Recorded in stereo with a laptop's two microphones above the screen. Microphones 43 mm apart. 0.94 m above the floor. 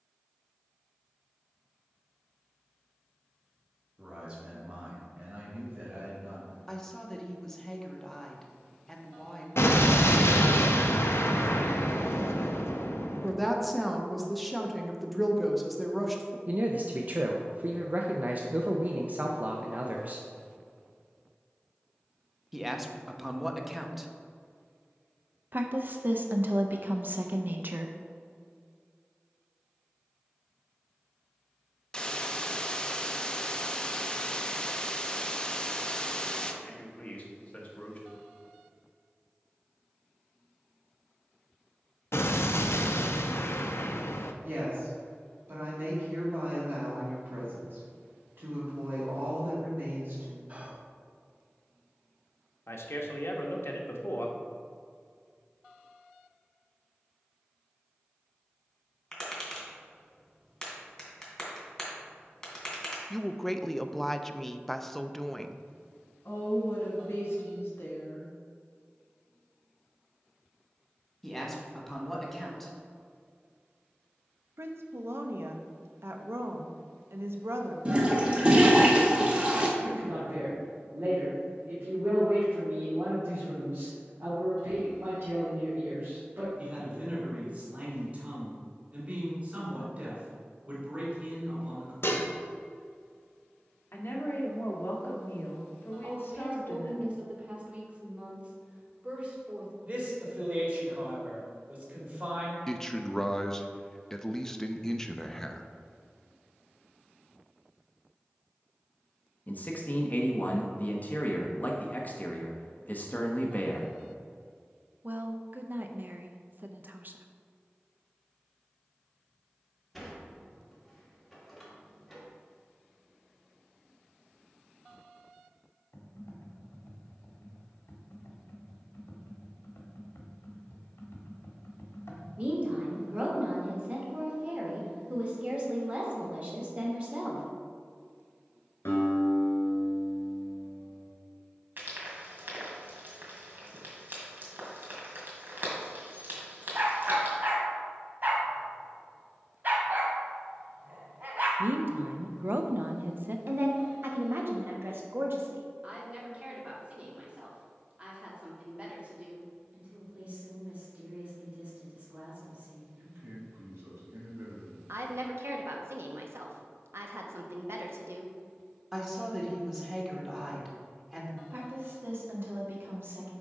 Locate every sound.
4.0 s a man speaking: 25° right (ahead or behind), 2 m; by 6.6 s 50° right (ahead or behind), 3.5 m
6.7 s a woman speaking: 10° left (ahead or behind), 1.2 m
9.6 s an explosion: 75° left (ahead or behind), 0.6 m
13.2 s a woman speaking: centre (ahead or behind), 0.6 m
16.5 s a man speaking: 40° right (ahead or behind), 0.6 m
22.5 s a man speaking: 5° right (ahead or behind), 0.9 m
25.5 s a woman speaking: 45° right (ahead or behind), 0.5 m
31.9 s a hiss: 20° left (ahead or behind), 0.5 m
36.6 s a man speaking: 30° left (ahead or behind), 1.6 m
42.1 s an explosion: 75° left (ahead or behind), 0.5 m
44.4 s a woman speaking: 65° right (ahead or behind), 2 m
50.5 s whispering: 30° right (ahead or behind), 0.8 m
52.7 s a man speaking: 75° left (ahead or behind), 1.0 m
59.1 s tapping: 15° left (ahead or behind), 2.5 m
63.1 s a woman speaking: 5° left (ahead or behind), 0.5 m
66.2 s a woman speaking: 70° left (ahead or behind), 1.7 m
71.2 s a man speaking: 5° left (ahead or behind), 1.1 m
74.6 s a woman speaking: 65° right (ahead or behind), 0.7 m
77.8 s a toilet flushing: 25° right (ahead or behind), 0.9 m
79.8 s a man speaking: 60° right (ahead or behind), 2.5 m
86.6 s a man speaking: 35° right (ahead or behind), 2.5 m
92.0 s dishes clattering: 70° left (ahead or behind), 0.8 m
93.9 s a woman speaking: 55° left (ahead or behind), 1.7 m
96.0 s a woman speaking: 30° right (ahead or behind), 2.5 m
99.8 s a man speaking: 40° right (ahead or behind), 1.8 m
102.7 s a man speaking: 10° left (ahead or behind), 0.7 m
109.5 s a man speaking: 40° left (ahead or behind), 0.8 m
115.0 s a woman speaking: 45° right (ahead or behind), 0.6 m
119.9 s a sliding door: 5° left (ahead or behind), 2.5 m
125.9 s typing on a keyboard: 85° left, 1.3 m
132.4 s a woman speaking: 35° right (ahead or behind), 1.4 m
138.8 s a guitar: 75° left (ahead or behind), 2 m
141.8 s frying: 55° right (ahead or behind), 1.9 m
146.8 s a dog barking: 45° right (ahead or behind), 1.5 m
151.6 s a woman speaking: 50° right (ahead or behind), 0.7 m
153.5 s a woman speaking: 60° right (ahead or behind), 1.3 m
155.8 s a woman speaking: 30° right (ahead or behind), 2 m
159.7 s a woman speaking: 35° right (ahead or behind), 2.5 m
163.0 s a man speaking: 70° right (ahead or behind), 2 m
164.9 s a woman speaking: 70° right (ahead or behind), 1.0 m
168.9 s a woman speaking: 10° right (ahead or behind), 0.9 m
171.5 s a woman speaking: 60° right (ahead or behind), 1.8 m